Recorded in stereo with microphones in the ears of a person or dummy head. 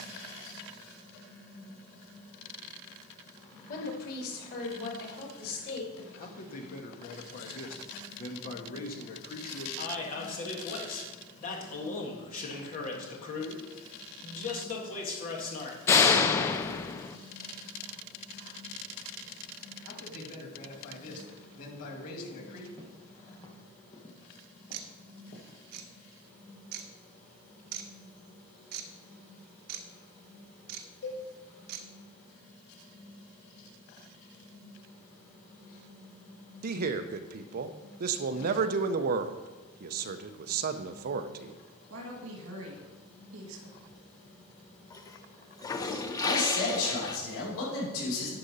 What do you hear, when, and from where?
3.7 s a woman speaking: 50° left (ahead or behind), 1.8 m; by 6.1 s 60° left (ahead or behind), 4 m
6.2 s a man speaking: 50° left (ahead or behind), 1.3 m
9.8 s a man speaking: 45° left (ahead or behind), 1.8 m
15.9 s a door slam: 15° left (ahead or behind), 0.5 m
19.9 s a man speaking: 45° left (ahead or behind), 2.5 m
22.8 s footsteps: 15° left (ahead or behind), 2 m; by 25.6 s 50° left (ahead or behind), 2 m
24.7 s ticking: 55° right (ahead or behind), 0.7 m
31.0 s a cowbell: 80° left, 5 m
36.6 s a man speaking: 50° right (ahead or behind), 0.6 m
41.9 s a woman speaking: 80° right, 1.8 m
43.8 s a toilet flushing: 20° left (ahead or behind), 0.6 m
46.2 s a man speaking: 75° left (ahead or behind), 4.5 m